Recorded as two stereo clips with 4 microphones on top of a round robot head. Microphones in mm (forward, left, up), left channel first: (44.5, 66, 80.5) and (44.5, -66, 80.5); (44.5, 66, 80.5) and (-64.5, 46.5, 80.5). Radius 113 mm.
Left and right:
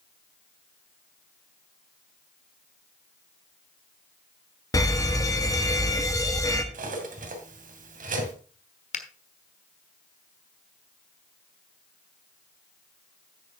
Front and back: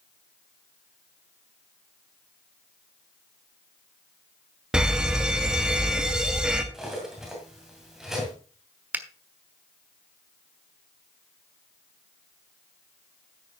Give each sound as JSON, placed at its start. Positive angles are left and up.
{"t": 4.7, "sound": "a fire alarm", "azimuth_deg": 115, "distance_m": 1.7}
{"t": 6.7, "sound": "cutlery clinking", "azimuth_deg": -85, "distance_m": 2.5}
{"t": 8.9, "sound": "a finger snap", "azimuth_deg": 115, "distance_m": 1.4}